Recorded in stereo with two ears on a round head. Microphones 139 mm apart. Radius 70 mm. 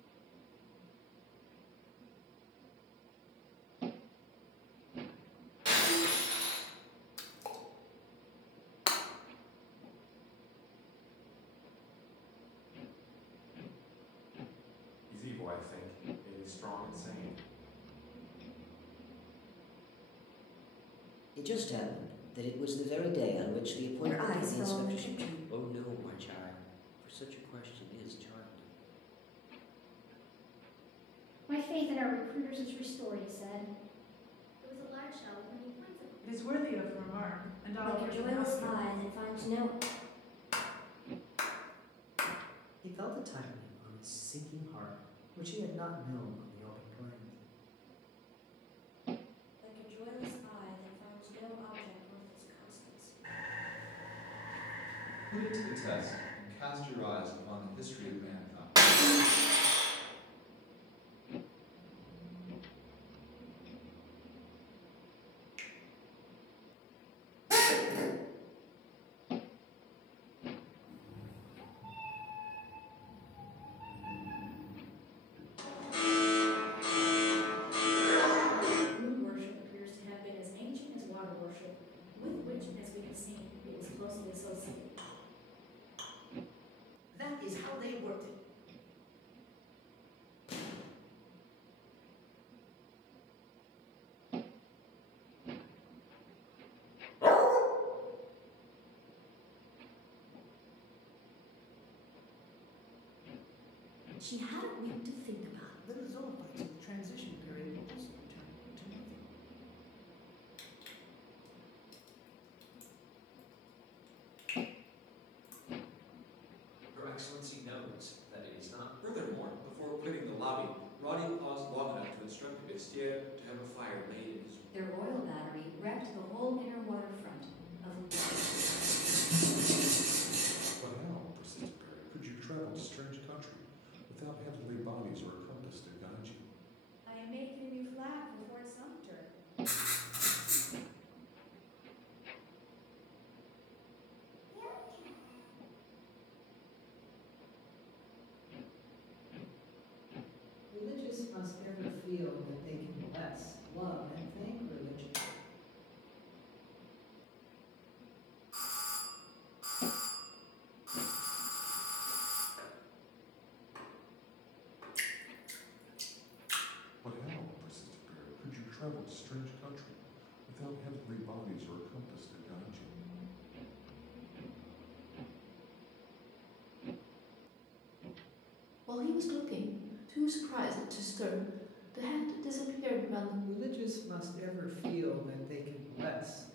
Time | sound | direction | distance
5.7 | breaking glass | 35° right (ahead or behind) | 1.7 m
7.2 | a splash | 20° left (ahead or behind) | 0.6 m
8.9 | breaking glass | 35° left (ahead or behind) | 0.5 m
15.1 | a man speaking | 15° left (ahead or behind) | 1.3 m
21.4 | a man speaking | 35° left (ahead or behind) | 0.6 m
24.1 | a woman speaking | 15° left (ahead or behind) | 0.8 m
25.5 | a man speaking | 35° left (ahead or behind) | 0.6 m
31.5 | a woman speaking | 10° right (ahead or behind) | 0.6 m
34.6 | a woman speaking | 80° right | 1.3 m
36.2 | a woman speaking | 20° left (ahead or behind) | 0.8 m
37.9 | a woman speaking | 40° left (ahead or behind) | 0.8 m
39.8 | a clap | 45° left (ahead or behind) | 0.8 m
42.8 | a man speaking | 30° right (ahead or behind) | 0.7 m
49.6 | a woman speaking | 40° left (ahead or behind) | 1.3 m
53.2 | a bird | 40° right (ahead or behind) | 1.6 m
55.3 | a man speaking | 75° left (ahead or behind) | 1.2 m
58.8 | breaking glass | 25° right (ahead or behind) | 0.7 m
65.6 | a finger snap | 45° right (ahead or behind) | 0.7 m
67.5 | a drill | 20° right (ahead or behind) | 1.0 m
70.9 | a cat meowing | 10° right (ahead or behind) | 1.2 m
75.6 | an alarm | 35° left (ahead or behind) | 0.7 m
78.9 | a woman speaking | 70° right (ahead or behind) | 1.1 m
85.0 | a clink | 45° right (ahead or behind) | 1.5 m
87.1 | a man speaking | 70° right (ahead or behind) | 1.2 m
90.5 | an explosion | 35° left (ahead or behind) | 0.6 m
97.2 | a dog barking | 20° left (ahead or behind) | 0.9 m
104.2 | a woman speaking | 75° right (ahead or behind) | 0.7 m
105.8 | a man speaking | 25° left (ahead or behind) | 0.7 m
110.6 | crushing | 55° left (ahead or behind) | 1.2 m
116.9 | a man speaking | 20° right (ahead or behind) | 2.0 m
119.0 | a man speaking | 85° right | 1.1 m
124.7 | a woman speaking | 35° left (ahead or behind) | 2.0 m
128.1 | scissors | 45° right (ahead or behind) | 0.6 m
130.8 | a man speaking | 40° right (ahead or behind) | 0.6 m
137.1 | a woman speaking | 50° right (ahead or behind) | 0.7 m
139.7 | writing | centre (ahead or behind) | 1.1 m
144.5 | a child speaking | 40° left (ahead or behind) | 1.4 m
150.7 | a man speaking | 50° left (ahead or behind) | 1.7 m
155.1 | tapping | 40° left (ahead or behind) | 1.3 m
158.5 | a doorbell | 25° right (ahead or behind) | 1.8 m
162.6 | chopping | 25° right (ahead or behind) | 2.0 m
164.9 | dripping | 20° right (ahead or behind) | 1.0 m
167.0 | a man speaking | 5° right (ahead or behind) | 0.9 m
178.9 | a woman speaking | 20° right (ahead or behind) | 0.9 m
183.4 | a man speaking | 60° right (ahead or behind) | 0.6 m